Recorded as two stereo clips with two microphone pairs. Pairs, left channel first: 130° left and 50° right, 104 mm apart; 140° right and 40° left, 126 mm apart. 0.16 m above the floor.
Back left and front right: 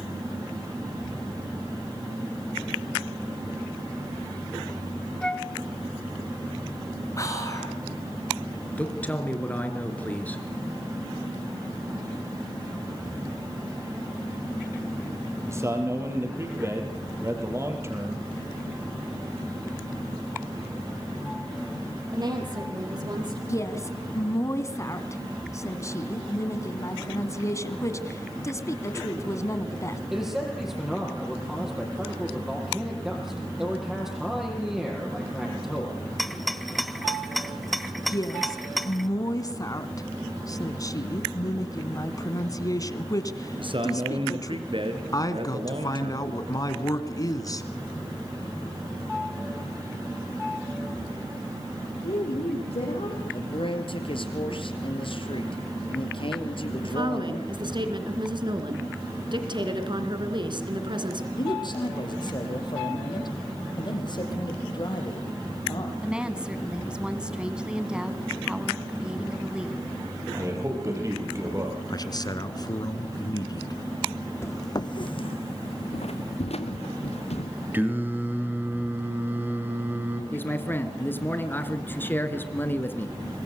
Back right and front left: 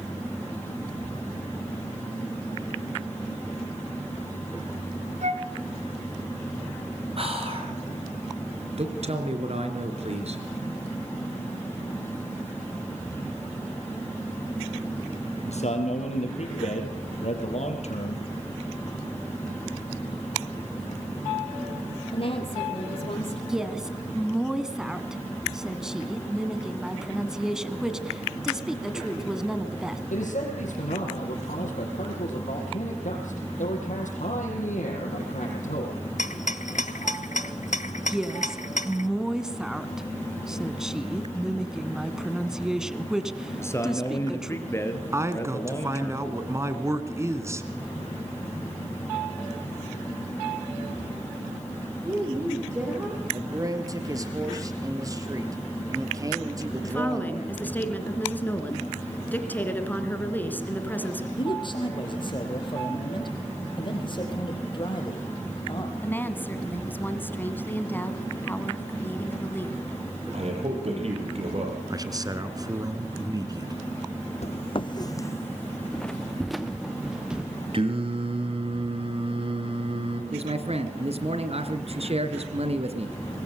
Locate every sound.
5.2 s a flute: 50° left, 0.9 m
7.2 s whispering: 75° left, 3.5 m
8.8 s a woman speaking: 55° left, 3 m
15.4 s a man speaking: 110° right, 4.5 m
22.1 s a woman speaking: 95° right, 4.5 m
23.5 s a woman speaking: 125° left, 1.5 m
30.1 s a man speaking: 135° right, 5 m
36.2 s a rattle: 140° right, 0.8 m
38.1 s a woman speaking: 130° left, 1.2 m
43.6 s a man speaking: 70° right, 3 m
45.1 s a man speaking: 100° left, 1.8 m
52.0 s a woman speaking: 110° left, 5.5 m
53.3 s a man speaking: 105° left, 3 m
56.8 s a woman speaking: 65° right, 2.5 m
61.4 s a man speaking: 175° left, 4.5 m
66.0 s a woman speaking: 110° right, 1.6 m
70.3 s a man speaking: 10° left, 6 m
71.9 s a man speaking: 95° left, 1.6 m
74.4 s footsteps: 165° right, 0.6 m; by 77.5 s 125° left, 1.8 m
77.7 s singing: 15° left, 2.5 m
80.3 s a man speaking: 65° left, 1.9 m